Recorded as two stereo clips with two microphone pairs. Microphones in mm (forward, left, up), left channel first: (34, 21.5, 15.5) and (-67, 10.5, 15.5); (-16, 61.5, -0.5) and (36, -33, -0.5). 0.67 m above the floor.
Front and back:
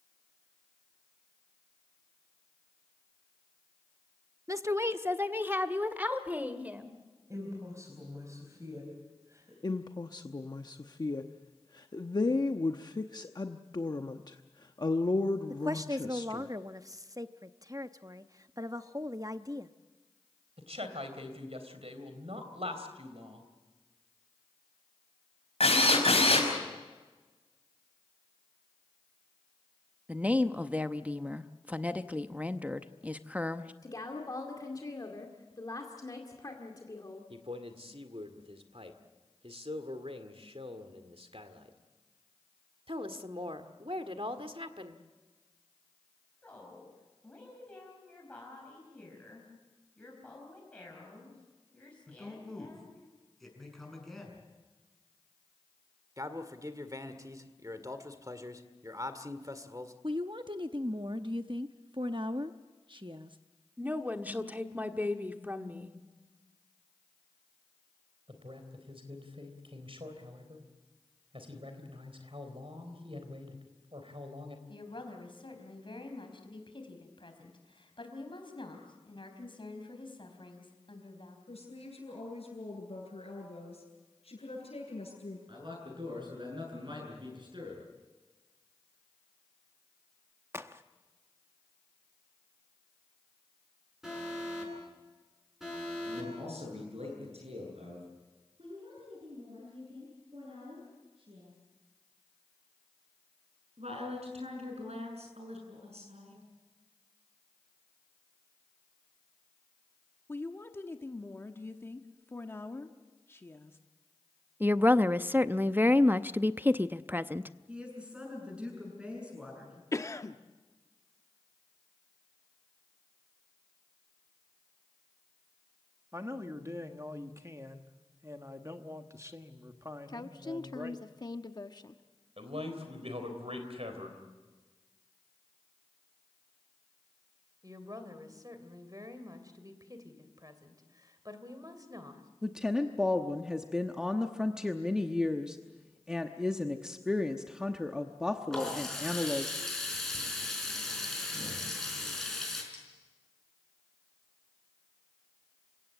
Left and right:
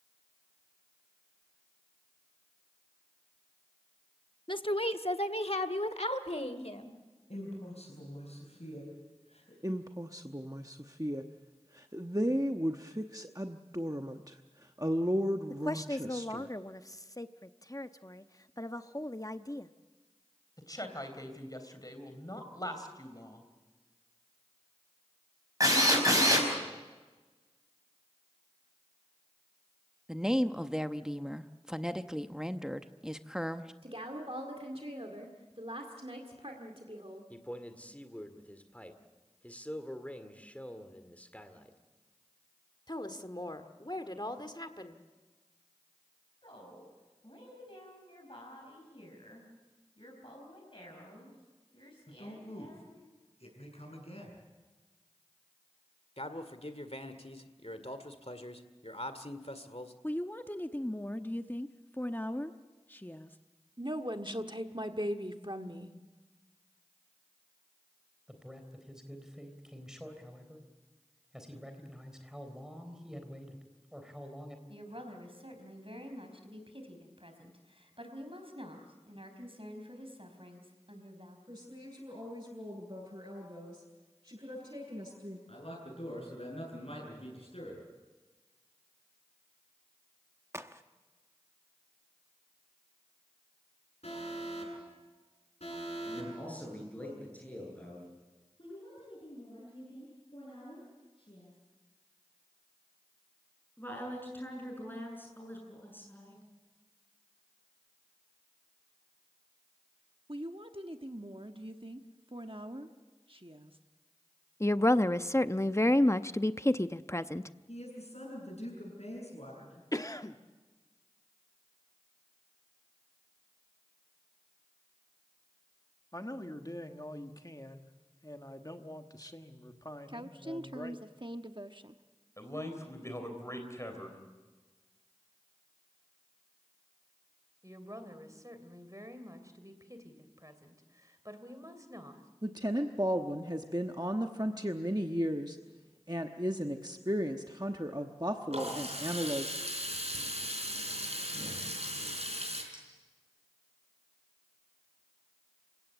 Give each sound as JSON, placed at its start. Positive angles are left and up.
{"t": 4.5, "sound": "a woman speaking", "azimuth_deg": 135, "distance_m": 0.8}
{"t": 7.3, "sound": "a woman speaking", "azimuth_deg": 125, "distance_m": 5.0}
{"t": 9.6, "sound": "a woman speaking", "azimuth_deg": -20, "distance_m": 0.8}
{"t": 15.5, "sound": "a woman speaking", "azimuth_deg": 155, "distance_m": 0.8}
{"t": 20.6, "sound": "a woman speaking", "azimuth_deg": 170, "distance_m": 3.0}
{"t": 25.6, "sound": "a drill", "azimuth_deg": -5, "distance_m": 5.0}
{"t": 30.1, "sound": "a woman speaking", "azimuth_deg": -140, "distance_m": 0.7}
{"t": 33.8, "sound": "a woman speaking", "azimuth_deg": -45, "distance_m": 2.0}
{"t": 37.3, "sound": "a man speaking", "azimuth_deg": -165, "distance_m": 2.0}
{"t": 42.9, "sound": "a woman speaking", "azimuth_deg": 160, "distance_m": 1.6}
{"t": 46.4, "sound": "a woman speaking", "azimuth_deg": 85, "distance_m": 5.0}
{"t": 52.1, "sound": "a man speaking", "azimuth_deg": 95, "distance_m": 6.5}
{"t": 56.2, "sound": "a man speaking", "azimuth_deg": 130, "distance_m": 1.9}
{"t": 60.0, "sound": "a woman speaking", "azimuth_deg": -175, "distance_m": 0.8}
{"t": 63.8, "sound": "a woman speaking", "azimuth_deg": -100, "distance_m": 1.3}
{"t": 68.3, "sound": "a man speaking", "azimuth_deg": -145, "distance_m": 3.5}
{"t": 74.7, "sound": "a woman speaking", "azimuth_deg": -30, "distance_m": 4.0}
{"t": 81.5, "sound": "a woman speaking", "azimuth_deg": -15, "distance_m": 8.5}
{"t": 85.5, "sound": "a man speaking", "azimuth_deg": 145, "distance_m": 7.5}
{"t": 90.5, "sound": "a crack", "azimuth_deg": -120, "distance_m": 0.8}
{"t": 94.0, "sound": "an alarm", "azimuth_deg": 100, "distance_m": 9.5}
{"t": 96.0, "sound": "a man speaking", "azimuth_deg": -165, "distance_m": 9.5}
{"t": 98.6, "sound": "a woman speaking", "azimuth_deg": 160, "distance_m": 8.5}
{"t": 103.8, "sound": "a woman speaking", "azimuth_deg": -170, "distance_m": 7.0}
{"t": 110.3, "sound": "a woman speaking", "azimuth_deg": -55, "distance_m": 1.1}
{"t": 114.6, "sound": "a woman speaking", "azimuth_deg": 140, "distance_m": 0.6}
{"t": 117.7, "sound": "a woman speaking", "azimuth_deg": 105, "distance_m": 8.0}
{"t": 119.9, "sound": "a cough", "azimuth_deg": 65, "distance_m": 1.0}
{"t": 126.1, "sound": "a man speaking", "azimuth_deg": 145, "distance_m": 1.5}
{"t": 130.1, "sound": "a woman speaking", "azimuth_deg": -35, "distance_m": 0.9}
{"t": 132.4, "sound": "a man speaking", "azimuth_deg": 180, "distance_m": 4.0}
{"t": 137.6, "sound": "a woman speaking", "azimuth_deg": -120, "distance_m": 2.5}
{"t": 142.4, "sound": "a woman speaking", "azimuth_deg": -95, "distance_m": 1.0}
{"t": 148.5, "sound": "a running tap", "azimuth_deg": -80, "distance_m": 4.5}
{"t": 152.7, "sound": "a clink", "azimuth_deg": -105, "distance_m": 9.0}